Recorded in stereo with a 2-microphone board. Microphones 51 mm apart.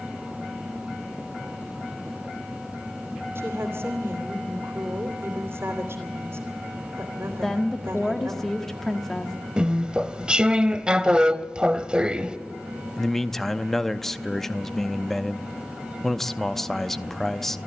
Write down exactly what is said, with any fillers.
He had seen me in cruel, even savage means, but nothing. Then the poor deceived princess. Chewing Apple Part three. In the meantime, another excursion was being invented, one of small size and price.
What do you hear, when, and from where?
3.4 s a woman speaking: 65° right (ahead or behind), 2.5 m
7.4 s a woman speaking: 10° left (ahead or behind), 1.5 m
9.6 s chewing: 20° right (ahead or behind), 0.6 m
13.0 s a man speaking: 5° left (ahead or behind), 0.6 m